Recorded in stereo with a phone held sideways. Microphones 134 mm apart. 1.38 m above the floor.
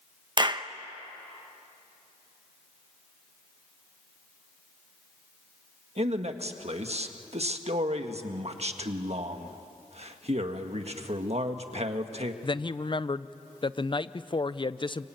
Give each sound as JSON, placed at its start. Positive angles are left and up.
{"t": 0.4, "sound": "a clap", "side_deg": -35, "distance_m": 0.8}
{"t": 6.0, "sound": "a man speaking", "side_deg": -55, "distance_m": 1.6}
{"t": 12.4, "sound": "a man speaking", "side_deg": 40, "distance_m": 0.5}